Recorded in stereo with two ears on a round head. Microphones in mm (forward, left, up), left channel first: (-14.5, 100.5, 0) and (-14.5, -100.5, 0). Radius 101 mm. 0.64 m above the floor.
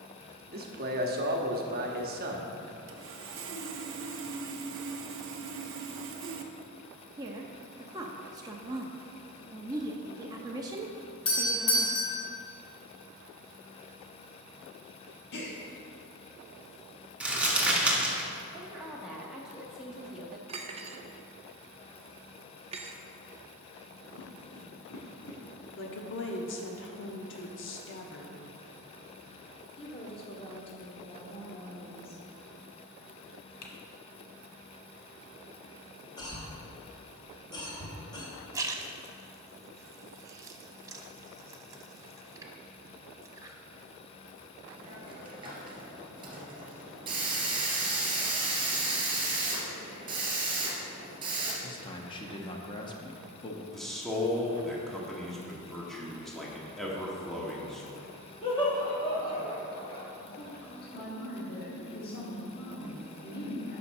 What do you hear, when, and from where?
0.5 s a man speaking: 45° right (ahead or behind), 1.0 m
2.9 s sawing: 60° right (ahead or behind), 0.7 m
7.2 s a woman speaking: 15° right (ahead or behind), 0.6 m
11.2 s a doorbell: 25° left (ahead or behind), 1.2 m
15.3 s a gasp: 50° left (ahead or behind), 1.5 m
17.2 s crumpling: 5° right (ahead or behind), 1.7 m
18.5 s a woman speaking: 5° right (ahead or behind), 0.8 m
20.5 s cutlery clinking: 25° right (ahead or behind), 0.5 m
24.1 s footsteps: 65° left (ahead or behind), 3 m; by 25.7 s 75° left (ahead or behind), 2.5 m
25.8 s a woman speaking: 60° left (ahead or behind), 1.2 m
29.8 s a woman speaking: 25° left (ahead or behind), 1.2 m
33.6 s typing on a keyboard: 80° left, 1.2 m
36.2 s a cough: 20° left (ahead or behind), 2.5 m
38.5 s a splash: 15° right (ahead or behind), 0.5 m
44.8 s a hiss: 20° right (ahead or behind), 2 m
51.6 s a man speaking: 20° left (ahead or behind), 0.8 m
53.7 s a man speaking: centre (ahead or behind), 1.4 m
58.4 s laughter: 20° left (ahead or behind), 1.3 m
60.2 s a woman speaking: 45° left (ahead or behind), 1.7 m